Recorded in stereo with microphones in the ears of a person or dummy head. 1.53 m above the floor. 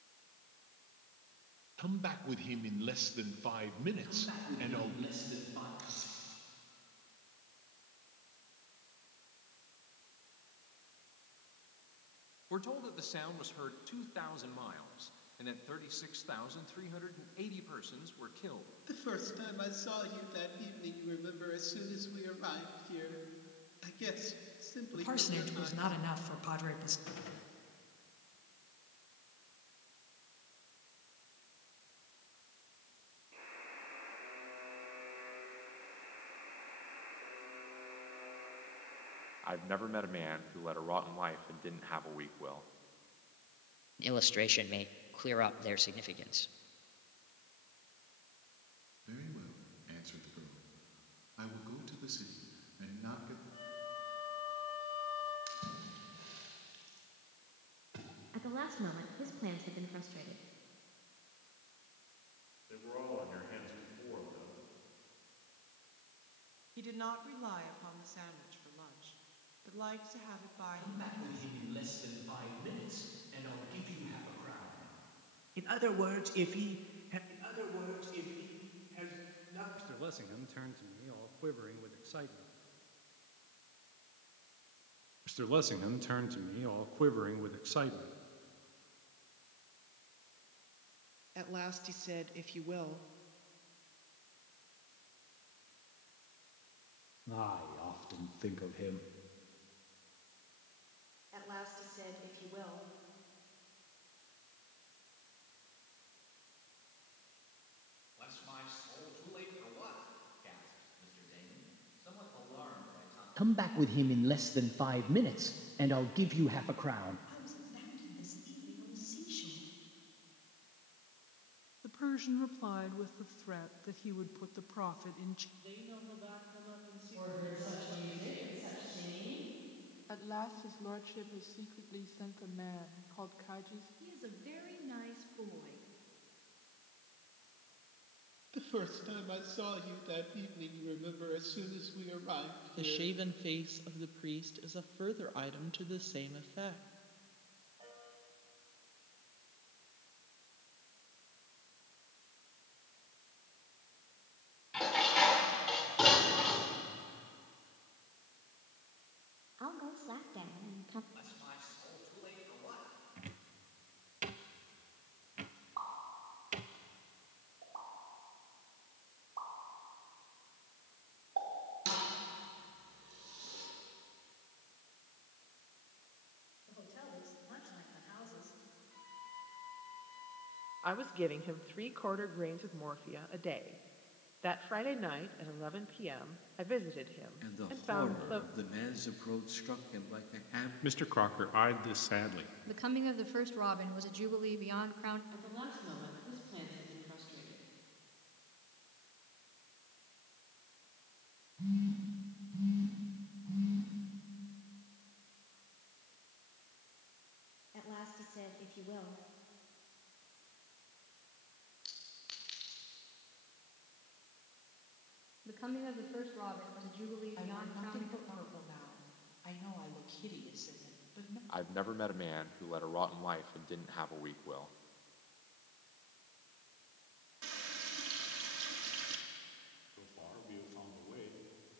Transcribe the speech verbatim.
Come back with him in less than five minutes, and I'll be less than five minutes. We're told that the sound was heard two thousand miles, and that thirty-six thousand three hundred eighty persons were killed. The first time I saw you that evening, remember, as soon as we arrived here, I guess simply... The parsonage was not enough for Padre Pistone. I've never met a man who led a rotten life and didn't have a weak will. An illustration may clear up their significance. Very well, answered the girl. I will go to the city and knock at... At the last moment, his plans had been frustrated. They were all on your hands before, though. He did not rely upon the sandwich for lunch, but liked to have it by... Come back with him in less than five minutes, and I'll give you half a crown. In other words, if he... In other words, if he has not... Mister Lessingham turned to me, all quivering with excitement. Mister Lessingham turned to me, all quivering with excitement. At last he said, if you will. I often think of him. At last he said, if you will. Bless my soul, too late for what? Gasped Mister Damon, somewhat alarmed by Tom. Come back with him in less than five minutes, and I'll give you half a crown. I was at banquet this evening on the seashore. The Persian replied with the threat that he would put the prophet in chains. They know the back come up and see. Or heard such music and such singing. At last his lordship has secretly sent a man called Kajis. He is a very nice boy. The first time I saw you that evening, remember, as soon as we arrived here. The shaven face of the priest is a further item to the same effect. I'll go slap down and come. Bless my soul, too late for what? The hotel looks much like the houses. I was giving him three-quarter grains of morphia a day. That Friday night at eleven p m, I visited him and, the and found horror of the man's approach struck him like a hammer. Mister Crocker eyed this sadly. The coming of the first robin was a jubilee beyond crown. At the last moment, his plans had been frustrated. At last he said, if you will. The coming of the first robin was a jubilee beyond nothing but purple now. I know I look hideous in it, but no. I've never met a man who led a rotten life and didn't have a weak will. So far, we have found a way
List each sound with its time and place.
1.8 s a man speaking: 45° right (ahead or behind), 1.2 m
4.0 s a man speaking: 65° right (ahead or behind), 3.5 m
5.8 s a camera shutter: 65° right (ahead or behind), 3.5 m
12.5 s a man speaking: 85° left, 1.5 m
18.9 s a man speaking: 80° left, 2.5 m
24.9 s a man speaking: 80° left, 2 m
27.1 s a gunshot: 65° left (ahead or behind), 1.6 m
33.3 s a buzzer: 30° right (ahead or behind), 9.5 m
39.4 s a man speaking: 15° right (ahead or behind), 0.9 m
44.0 s a man speaking: 50° left (ahead or behind), 0.8 m
49.0 s a man speaking: 75° right (ahead or behind), 2.5 m
53.5 s a flute: 45° left (ahead or behind), 7 m
55.5 s a splash: 75° right (ahead or behind), 3 m
58.3 s a woman speaking: 65° right (ahead or behind), 1.4 m
62.7 s a man speaking: 60° left (ahead or behind), 6 m
66.8 s a woman speaking: 70° right (ahead or behind), 1.6 m
70.8 s a man speaking: 70° right (ahead or behind), 7 m
75.6 s a man speaking: 60° right (ahead or behind), 1.3 m
77.3 s a man speaking: 45° right (ahead or behind), 5 m
79.8 s a man speaking: 65° right (ahead or behind), 1.2 m
85.3 s a man speaking: 85° right, 1.0 m
91.3 s a woman speaking: 40° right (ahead or behind), 1.0 m
97.3 s a man speaking: 55° left (ahead or behind), 1.1 m
101.3 s a woman speaking: 10° right (ahead or behind), 5 m
108.2 s a man speaking: 15° left (ahead or behind), 9.5 m
113.4 s a man speaking: 10° right (ahead or behind), 0.6 m
117.3 s a man speaking: 85° left, 6.5 m
121.8 s a woman speaking: 75° left (ahead or behind), 0.6 m
125.6 s a woman speaking: 40° right (ahead or behind), 4 m
127.1 s a woman speaking: 50° right (ahead or behind), 9 m
130.1 s a woman speaking: 10° left (ahead or behind), 1.3 m
134.0 s a woman speaking: 45° right (ahead or behind), 2.5 m
138.5 s a man speaking: 30° right (ahead or behind), 1.7 m
142.8 s a woman speaking: 25° right (ahead or behind), 0.8 m
147.8 s a piano: 30° right (ahead or behind), 5 m
154.7 s dishes clattering: 5° left (ahead or behind), 3 m
159.6 s a woman speaking: 30° right (ahead or behind), 2.0 m
161.1 s a man speaking: 35° left (ahead or behind), 8.5 m
163.2 s a cupboard door: 45° right (ahead or behind), 0.7 m
165.8 s a pop: 60° right (ahead or behind), 5.5 m
171.8 s a thud: 65° right (ahead or behind), 7.5 m
176.7 s a woman speaking: 50° left (ahead or behind), 7 m
178.9 s a flute: 5° left (ahead or behind), 6 m
180.8 s a woman speaking: 5° right (ahead or behind), 0.9 m
187.4 s a man speaking: 65° left (ahead or behind), 1.8 m
190.8 s a man speaking: 60° left (ahead or behind), 1.0 m
192.7 s a woman speaking: 85° right, 0.9 m
195.3 s a woman speaking: 30° right (ahead or behind), 3.5 m
201.6 s a phone buzzing: 10° right (ahead or behind), 7 m
207.7 s a woman speaking: 40° left (ahead or behind), 1.6 m
211.8 s a clink: 5° right (ahead or behind), 4.5 m
215.4 s a woman speaking: 10° right (ahead or behind), 2 m
217.4 s a woman speaking: 25° left (ahead or behind), 3 m
221.5 s a man speaking: 30° left (ahead or behind), 0.8 m
227.4 s a running tap: 75° right (ahead or behind), 2.5 m
230.0 s a man speaking: 80° left, 3.5 m